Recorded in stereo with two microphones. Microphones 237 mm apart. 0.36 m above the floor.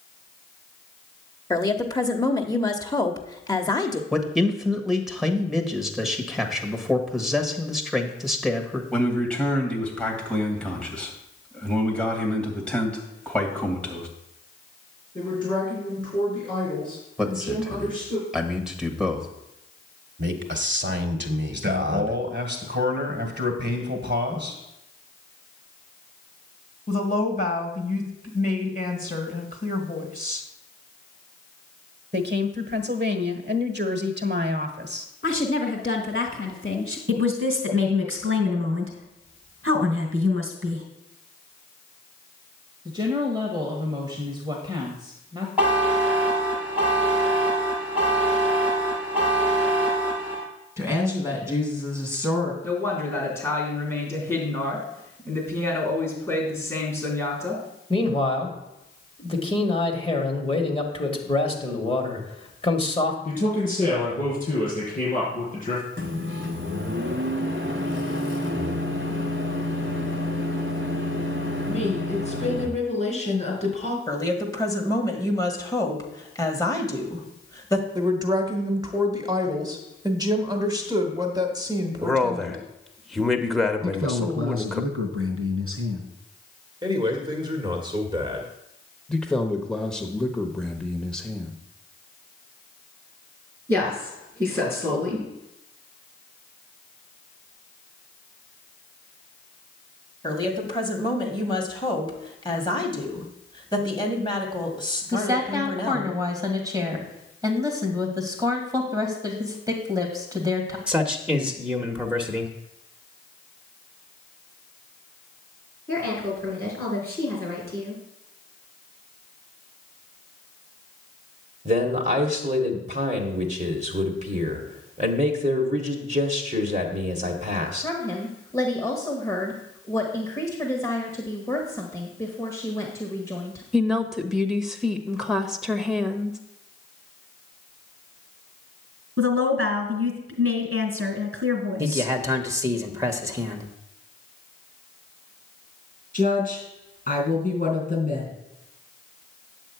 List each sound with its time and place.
1.5 s a woman speaking: 15° left (ahead or behind), 0.9 m
4.1 s a man speaking: centre (ahead or behind), 1.4 m
8.9 s a man speaking: 5° left (ahead or behind), 2 m
15.2 s a woman speaking: 20° left (ahead or behind), 4.5 m
17.2 s a man speaking: 5° right (ahead or behind), 1.5 m
20.2 s a man speaking: 50° right (ahead or behind), 1.4 m
21.5 s a man speaking: 45° right (ahead or behind), 1.9 m
26.9 s a woman speaking: 35° left (ahead or behind), 2 m
32.1 s a woman speaking: 45° right (ahead or behind), 1.3 m
35.2 s a woman speaking: 50° left (ahead or behind), 1.3 m
37.1 s a woman speaking: 60° right (ahead or behind), 2.5 m
42.9 s a woman speaking: 20° right (ahead or behind), 1.6 m
45.6 s a buzzer: 5° right (ahead or behind), 4 m
50.8 s a woman speaking: 10° right (ahead or behind), 3.5 m
52.6 s a woman speaking: 10° left (ahead or behind), 4 m
57.9 s a man speaking: 25° left (ahead or behind), 1.7 m
63.2 s a man speaking: 35° left (ahead or behind), 6.5 m
66.0 s a microwave: 50° right (ahead or behind), 1.6 m
71.7 s a woman speaking: 30° left (ahead or behind), 3.5 m
74.1 s a woman speaking: 15° left (ahead or behind), 1.7 m
78.0 s a woman speaking: 15° right (ahead or behind), 1.4 m
82.0 s a man speaking: centre (ahead or behind), 0.8 m
83.8 s a man speaking: 65° right (ahead or behind), 2.5 m
86.8 s a man speaking: 20° right (ahead or behind), 1.5 m
89.1 s a man speaking: 5° left (ahead or behind), 1.0 m
93.7 s a woman speaking: 10° left (ahead or behind), 6 m
100.2 s a woman speaking: 20° left (ahead or behind), 2 m
105.1 s a woman speaking: 15° right (ahead or behind), 2 m
110.9 s a man speaking: 5° right (ahead or behind), 0.8 m
115.9 s a woman speaking: 10° left (ahead or behind), 5.5 m
121.7 s a man speaking: 30° right (ahead or behind), 1.7 m
127.8 s a woman speaking: 15° left (ahead or behind), 1.5 m
133.7 s a woman speaking: 5° right (ahead or behind), 1.0 m
139.2 s a woman speaking: 65° right (ahead or behind), 2 m
141.8 s a man speaking: 15° right (ahead or behind), 1.0 m
146.1 s a woman speaking: 35° left (ahead or behind), 4 m